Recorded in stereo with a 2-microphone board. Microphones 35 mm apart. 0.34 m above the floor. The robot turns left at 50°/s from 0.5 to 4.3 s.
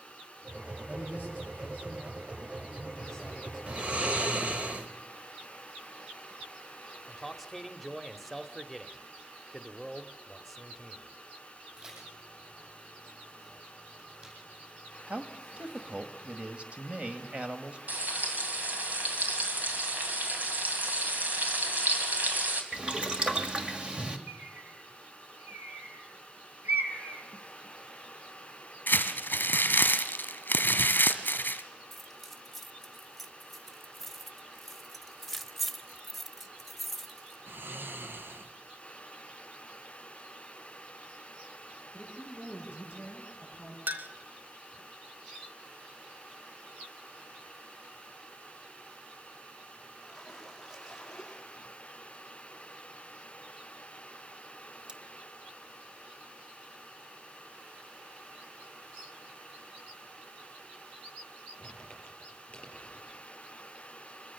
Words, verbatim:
And this is the case we have intoxicating joy and self-forgetting did the world once seem to me. How difficult it is to name animals.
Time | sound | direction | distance
0.9 | a man speaking | 130° left | 7.5 m
3.7 | snoring | 60° right | 1.7 m
7.1 | a man speaking | centre (ahead or behind) | 1.1 m
11.8 | dishes clattering | 30° right (ahead or behind) | 9.5 m
15.1 | a man speaking | 35° right (ahead or behind) | 1.5 m
17.9 | frying | 50° right (ahead or behind) | 2.5 m
22.7 | boiling | 25° right (ahead or behind) | 1.6 m
24.3 | a bird | 80° right | 1.4 m
28.9 | crumpling | 65° left (ahead or behind) | 1.1 m
31.9 | keys jangling | centre (ahead or behind) | 0.9 m
37.5 | snoring | 75° right (ahead or behind) | 1.0 m
41.9 | a man speaking | 35° right (ahead or behind) | 7 m
43.9 | a clink | 55° right (ahead or behind) | 0.7 m
50.0 | a splash | centre (ahead or behind) | 5.5 m
54.9 | cutlery clinking | 25° right (ahead or behind) | 0.7 m
61.6 | crumpling | 30° left (ahead or behind) | 6 m